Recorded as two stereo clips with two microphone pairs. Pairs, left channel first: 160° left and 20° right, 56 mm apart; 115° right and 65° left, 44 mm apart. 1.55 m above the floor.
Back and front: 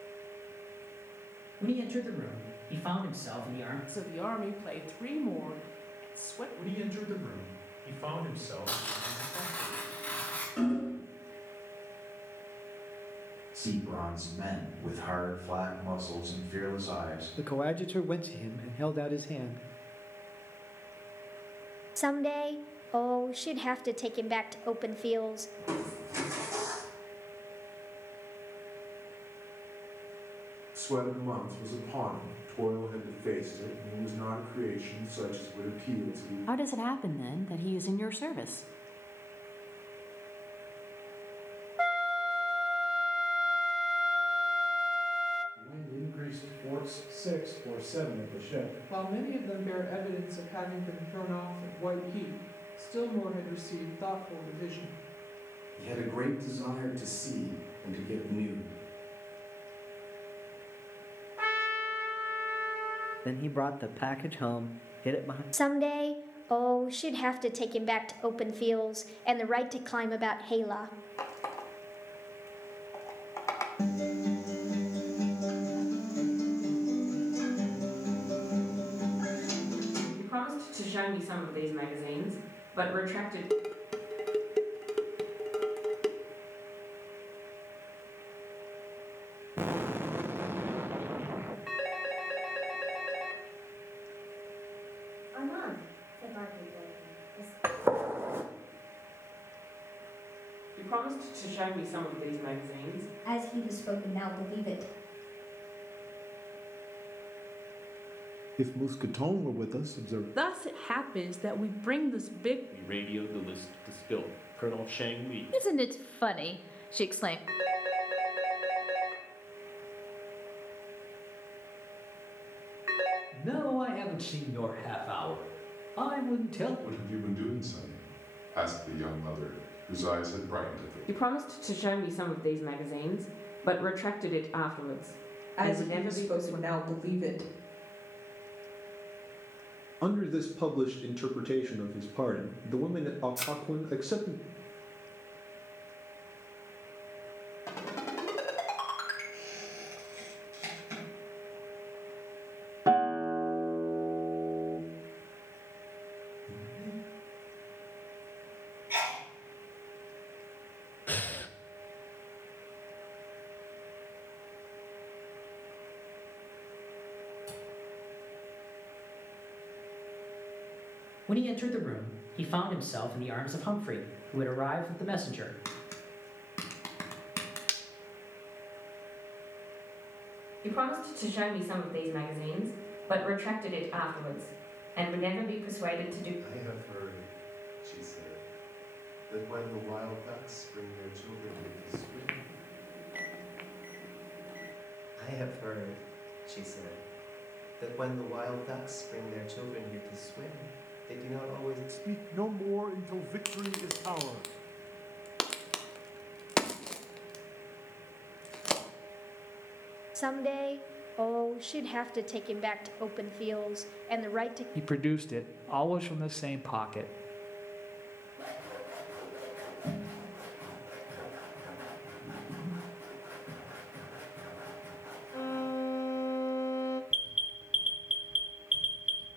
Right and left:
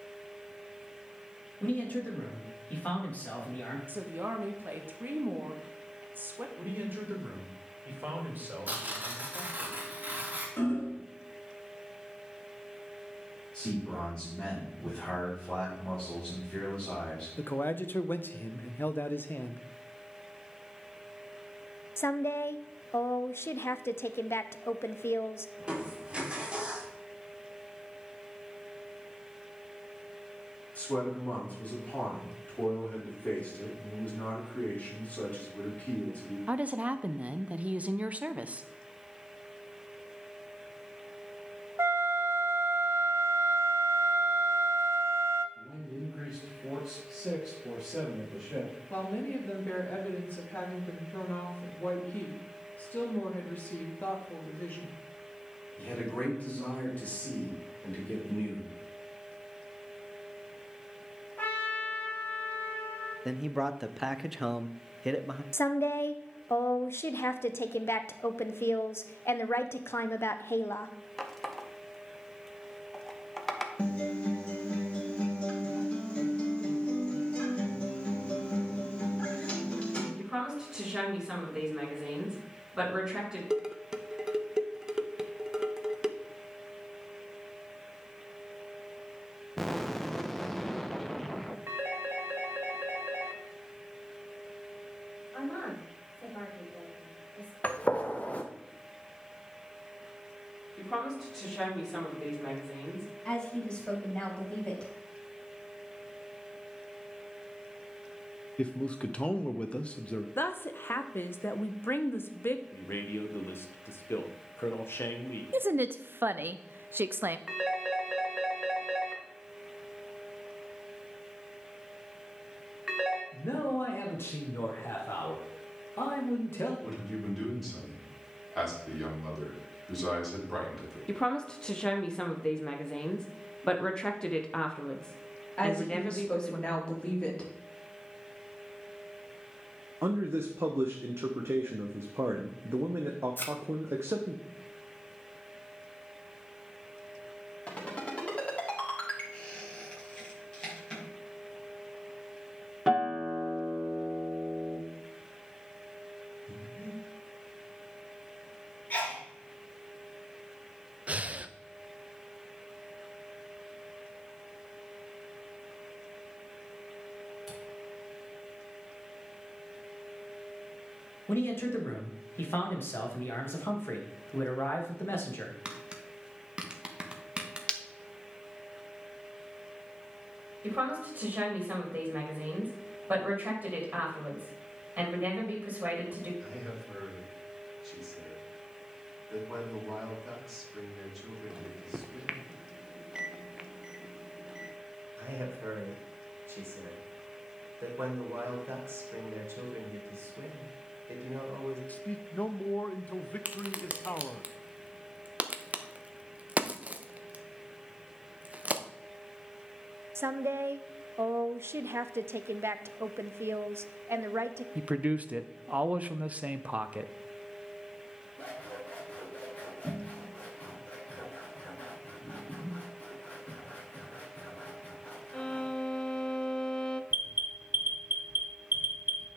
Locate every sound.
1.6 s a man speaking: 65° right, 4.5 m
3.9 s a woman speaking: 100° left, 1.4 m
6.6 s a man speaking: 25° left, 2.5 m
8.7 s tearing paper: 105° left, 3.5 m
10.6 s hammering: 125° right, 2.5 m
13.5 s a man speaking: 45° right, 4.5 m
17.4 s a man speaking: 140° right, 0.7 m
22.0 s a woman speaking: 110° right, 0.5 m
25.6 s crushing: straight ahead, 3.5 m
30.8 s a man speaking: 60° right, 4.5 m
36.5 s a woman speaking: 115° left, 0.6 m
41.8 s a flute: 60° left, 0.6 m
45.5 s a man speaking: 15° right, 3.5 m
48.9 s a woman speaking: 160° right, 2 m
55.8 s a man speaking: 60° right, 4.5 m
61.4 s a trumpet: 70° right, 2.5 m
63.2 s a man speaking: 135° left, 0.5 m
65.5 s a woman speaking: 115° right, 0.7 m
71.2 s a running tap: 160° left, 1.1 m
73.8 s a guitar: 175° right, 3 m
80.2 s a woman speaking: 10° right, 5.5 m
83.5 s dishes clattering: 90° left, 0.7 m
89.6 s an explosion: 25° right, 0.7 m
91.7 s a phone ringing: 65° left, 1.6 m
95.3 s a woman speaking: 55° right, 6 m
97.6 s a gunshot: 60° right, 1.1 m
100.8 s a woman speaking: 30° right, 5 m
103.2 s a woman speaking: straight behind, 3.5 m
108.6 s a man speaking: 50° right, 0.6 m
110.4 s a woman speaking: 95° right, 0.8 m
112.7 s a man speaking: 140° right, 1.2 m
115.5 s a woman speaking: 95° left, 0.6 m
117.5 s a phone ringing: 10° right, 1.4 m
123.3 s a man speaking: 125° right, 1.6 m
126.8 s a man speaking: 25° right, 4.5 m
131.1 s a woman speaking: 175° left, 0.8 m
135.6 s a woman speaking: 50° right, 3 m
140.0 s a man speaking: 65° left, 0.9 m
143.4 s a thud: 105° right, 1.2 m
147.7 s a ringtone: 170° right, 3 m
149.3 s a squeak: 45° right, 5.5 m
152.9 s a guitar: 15° right, 3.5 m
156.5 s breathing: 150° right, 2 m
158.9 s a sneeze: 65° right, 5 m
161.1 s breathing: 110° left, 0.5 m
167.5 s a camera shutter: 25° right, 5 m
171.3 s a man speaking: 135° right, 2 m
175.7 s tapping: 130° left, 1.3 m
177.7 s breaking glass: 170° right, 0.9 m
180.6 s a woman speaking: 20° left, 3 m
186.4 s a man speaking: 25° right, 4 m
191.5 s a microwave: 15° left, 0.7 m
195.2 s a man speaking: 70° left, 2.5 m
201.9 s a man speaking: 60° right, 0.5 m
203.4 s a crack: 90° left, 0.7 m
210.2 s a woman speaking: 60° left, 0.6 m
214.8 s a man speaking: 90° left, 0.5 m
218.4 s scissors: 65° right, 4.5 m
225.3 s a violin: 175° left, 0.5 m
227.1 s an alarm: 50° left, 1.4 m